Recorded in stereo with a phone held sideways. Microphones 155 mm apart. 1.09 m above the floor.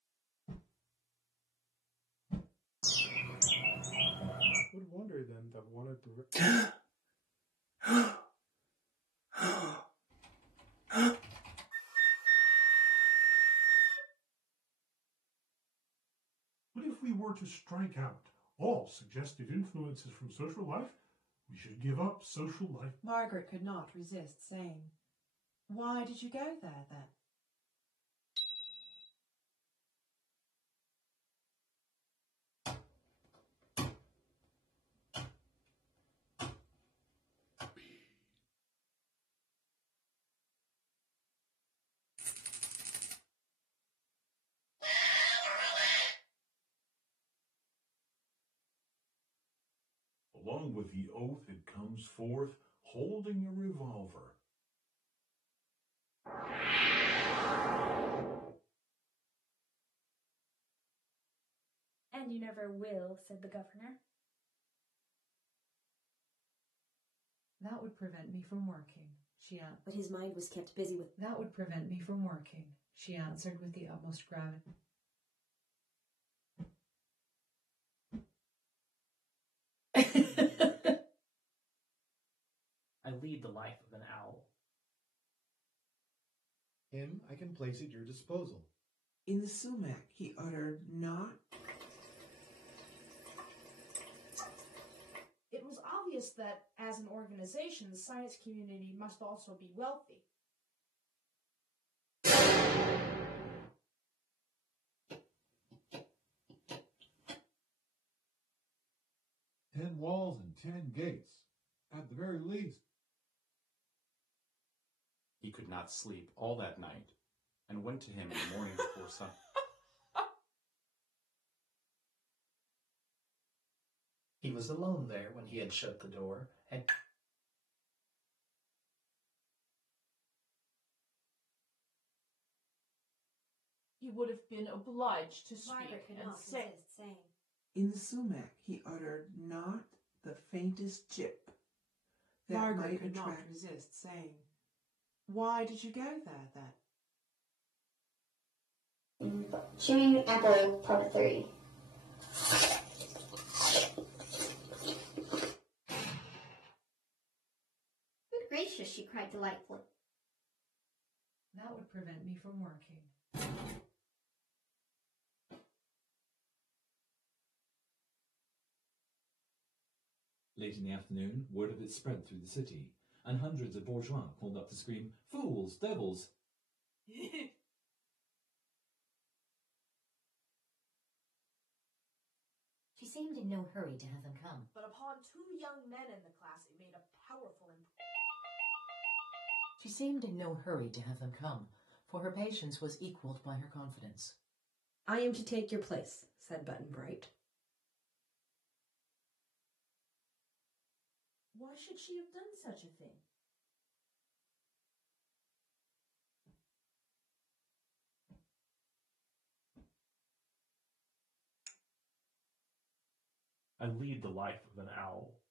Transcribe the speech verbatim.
Would wonder then that one of the But if we were to strike out all suggestive influences from social life, we should give up social life. Margaret could not resist saying, "Why did you go there then?" Along with the oath, it comes forth holding a revolver. "And you never will," said the governor. "That would prevent me from working," she answered. But his mind was kept busy with... "That would prevent me from working," she answered with the utmost gravity. I lead the life of an owl. Him I can place at your disposal. In the sumac he uttered not. It was obvious that, as an organization, the science community must also be wealthy. Ten walls and ten gates, at the very least. He could not sleep all that night, and went to him in the morning before sun. He was alone there when he had shut the door, and... He would have been obliged to speak Margaret could and not say... resist saying... In the sumac he uttered not the faintest chip that Margaret might could attract... not resist saying, "Why did you go there then?" Chewing Apple Part three. Good gracious, she cried delightfully. That would prevent me from working. Late in the afternoon, word of it spread through the city, and hundreds of bourgeois called up to scream, "Fools! Devils!" She seemed in no hurry to have them come. But upon two young men in the class, it made a powerful impression. She seemed in no hurry to have them come, for her patience was equalled by her confidence. "I am to take your place," said Button-Bright. Why should she have done such a thing? I lead the life of an owl.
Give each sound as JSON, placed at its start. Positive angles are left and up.
{"t": 0.5, "sound": "a whoosh", "side_deg": 55, "distance_m": 1.5}
{"t": 2.8, "sound": "a bird", "side_deg": 15, "distance_m": 0.9}
{"t": 4.7, "sound": "a man speaking", "side_deg": 55, "distance_m": 0.6}
{"t": 6.3, "sound": "a gasp", "side_deg": 80, "distance_m": 1.1}
{"t": 10.1, "sound": "typing on a keyboard", "side_deg": 55, "distance_m": 1.4}
{"t": 11.7, "sound": "a flute", "side_deg": 30, "distance_m": 1.1}
{"t": 16.8, "sound": "a man speaking", "side_deg": -10, "distance_m": 0.9}
{"t": 23.0, "sound": "a woman speaking", "side_deg": 30, "distance_m": 1.2}
{"t": 28.4, "sound": "a chime", "side_deg": 5, "distance_m": 0.9}
{"t": 32.6, "sound": "an alarm clock", "side_deg": 25, "distance_m": 1.1}
{"t": 37.8, "sound": "whispering", "side_deg": 0, "distance_m": 0.6}
{"t": 42.2, "sound": "a rattle", "side_deg": -70, "distance_m": 0.5}
{"t": 44.8, "sound": "a shout", "side_deg": 70, "distance_m": 0.6}
{"t": 50.3, "sound": "a man speaking", "side_deg": -10, "distance_m": 1.3}
{"t": 56.3, "sound": "a whoosh", "side_deg": 0, "distance_m": 0.6}
{"t": 62.1, "sound": "a woman speaking", "side_deg": 10, "distance_m": 0.8}
{"t": 67.6, "sound": "a woman speaking", "side_deg": -20, "distance_m": 0.7}
{"t": 69.9, "sound": "a woman speaking", "side_deg": -20, "distance_m": 0.7}
{"t": 71.2, "sound": "a woman speaking", "side_deg": -75, "distance_m": 0.8}
{"t": 74.7, "sound": "a whoosh", "side_deg": 0, "distance_m": 0.8}
{"t": 79.9, "sound": "a giggle", "side_deg": -5, "distance_m": 0.7}
{"t": 83.0, "sound": "a man speaking", "side_deg": 20, "distance_m": 0.6}
{"t": 86.9, "sound": "a man speaking", "side_deg": 5, "distance_m": 0.7}
{"t": 89.3, "sound": "a woman speaking", "side_deg": 45, "distance_m": 0.8}
{"t": 91.5, "sound": "a running tap", "side_deg": -25, "distance_m": 1.4}
{"t": 95.5, "sound": "a woman speaking", "side_deg": -60, "distance_m": 1.4}
{"t": 102.2, "sound": "a door slam", "side_deg": -85, "distance_m": 1.1}
{"t": 105.1, "sound": "ticking", "side_deg": -45, "distance_m": 0.9}
{"t": 109.7, "sound": "a man speaking", "side_deg": 25, "distance_m": 1.1}
{"t": 115.4, "sound": "a man speaking", "side_deg": 25, "distance_m": 0.6}
{"t": 118.3, "sound": "laughter", "side_deg": 0, "distance_m": 0.7}
{"t": 124.4, "sound": "a man speaking", "side_deg": -20, "distance_m": 1.5}
{"t": 126.9, "sound": "tapping", "side_deg": -40, "distance_m": 0.6}
{"t": 134.0, "sound": "a woman speaking", "side_deg": 35, "distance_m": 0.6}
{"t": 135.6, "sound": "a woman speaking", "side_deg": 50, "distance_m": 1.3}
{"t": 137.8, "sound": "a woman speaking", "side_deg": -15, "distance_m": 1.6}
{"t": 142.5, "sound": "a woman speaking", "side_deg": -25, "distance_m": 0.8}
{"t": 149.2, "sound": "chewing", "side_deg": -25, "distance_m": 0.5}
{"t": 155.9, "sound": "an explosion", "side_deg": 55, "distance_m": 1.6}
{"t": 158.3, "sound": "a woman speaking", "side_deg": 70, "distance_m": 1.4}
{"t": 161.5, "sound": "a woman speaking", "side_deg": -80, "distance_m": 1.3}
{"t": 163.3, "sound": "keys jangling", "side_deg": 40, "distance_m": 1.1}
{"t": 165.5, "sound": "a snare drum", "side_deg": 55, "distance_m": 1.4}
{"t": 170.6, "sound": "a man speaking", "side_deg": 25, "distance_m": 0.9}
{"t": 177.1, "sound": "a giggle", "side_deg": -15, "distance_m": 1.5}
{"t": 183.0, "sound": "a woman speaking", "side_deg": -20, "distance_m": 1.6}
{"t": 184.8, "sound": "a woman speaking", "side_deg": -10, "distance_m": 1.1}
{"t": 188.0, "sound": "a ringtone", "side_deg": -10, "distance_m": 1.3}
{"t": 189.8, "sound": "a woman speaking", "side_deg": 25, "distance_m": 0.6}
{"t": 195.1, "sound": "a woman speaking", "side_deg": 0, "distance_m": 0.7}
{"t": 201.5, "sound": "a woman speaking", "side_deg": 25, "distance_m": 1.2}
{"t": 206.5, "sound": "a whoosh", "side_deg": 15, "distance_m": 0.8}
{"t": 211.7, "sound": "a clink", "side_deg": -20, "distance_m": 0.6}
{"t": 213.8, "sound": "a man speaking", "side_deg": -35, "distance_m": 0.6}